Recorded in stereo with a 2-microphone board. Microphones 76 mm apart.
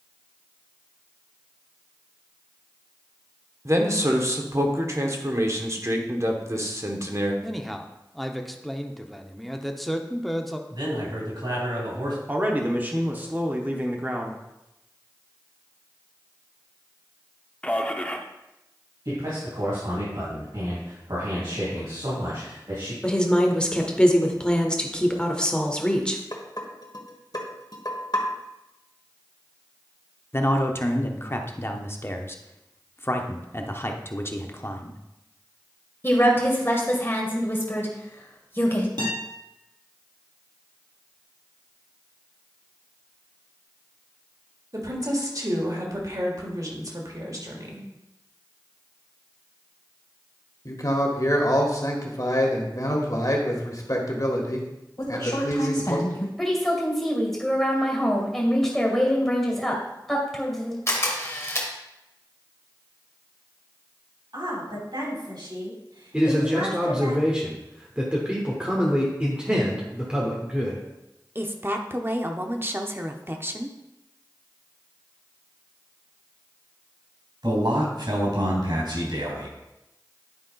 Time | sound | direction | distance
3.6 | a man speaking | 40° right (ahead or behind) | 1.1 m
7.4 | a man speaking | centre (ahead or behind) | 0.7 m
10.7 | a man speaking | 75° right (ahead or behind) | 3 m
12.3 | a man speaking | 25° right (ahead or behind) | 0.9 m
17.6 | a man speaking | 15° left (ahead or behind) | 0.8 m
19.1 | a man speaking | 70° right (ahead or behind) | 3.5 m
23.0 | a woman speaking | 10° left (ahead or behind) | 1.1 m
26.3 | dishes clattering | 65° left (ahead or behind) | 1.3 m
30.3 | a man speaking | 30° left (ahead or behind) | 0.7 m
36.0 | a woman speaking | 30° left (ahead or behind) | 1.8 m
39.0 | a guitar | 85° right | 3.5 m
44.7 | a woman speaking | 50° right (ahead or behind) | 1.7 m
50.6 | a man speaking | 50° left (ahead or behind) | 1.6 m
55.0 | a woman speaking | 40° left (ahead or behind) | 1.8 m
56.4 | a woman speaking | 5° left (ahead or behind) | 2.5 m
60.9 | a camera shutter | 35° left (ahead or behind) | 1.4 m
64.3 | a woman speaking | 75° right (ahead or behind) | 3.5 m
66.1 | a man speaking | 15° right (ahead or behind) | 1.2 m
71.3 | a woman speaking | 30° right (ahead or behind) | 0.7 m
77.4 | a man speaking | 70° right (ahead or behind) | 3.5 m